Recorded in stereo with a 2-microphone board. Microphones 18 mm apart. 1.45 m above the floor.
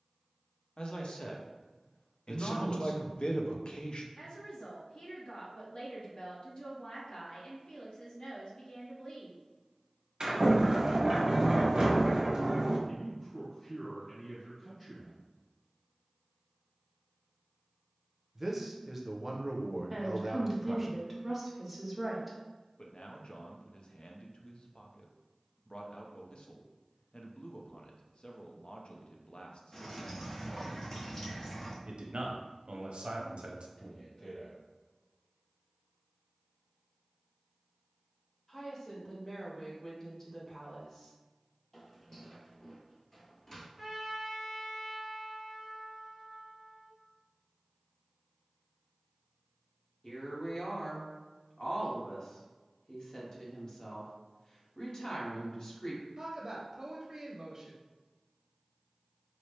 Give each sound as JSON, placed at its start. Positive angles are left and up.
{"t": 0.8, "sound": "a man speaking", "side_deg": 65, "distance_m": 0.6}
{"t": 2.3, "sound": "a man speaking", "side_deg": 65, "distance_m": 0.5}
{"t": 4.2, "sound": "a woman speaking", "side_deg": 60, "distance_m": 1.2}
{"t": 10.2, "sound": "a sliding door", "side_deg": -45, "distance_m": 1.0}
{"t": 12.9, "sound": "a man speaking", "side_deg": 15, "distance_m": 1.4}
{"t": 18.4, "sound": "a man speaking", "side_deg": -10, "distance_m": 0.6}
{"t": 19.9, "sound": "a woman speaking", "side_deg": -5, "distance_m": 0.9}
{"t": 22.8, "sound": "a man speaking", "side_deg": 70, "distance_m": 0.5}
{"t": 29.7, "sound": "dripping", "side_deg": 30, "distance_m": 1.0}
{"t": 31.9, "sound": "a man speaking", "side_deg": -80, "distance_m": 0.7}
{"t": 33.8, "sound": "a man speaking", "side_deg": 60, "distance_m": 1.8}
{"t": 38.5, "sound": "a woman speaking", "side_deg": 30, "distance_m": 1.3}
{"t": 41.7, "sound": "footsteps", "side_deg": 15, "distance_m": 1.8}
{"t": 43.8, "sound": "a trumpet", "side_deg": -5, "distance_m": 1.0}
{"t": 50.0, "sound": "a woman speaking", "side_deg": 45, "distance_m": 1.2}
{"t": 56.2, "sound": "a woman speaking", "side_deg": -20, "distance_m": 0.6}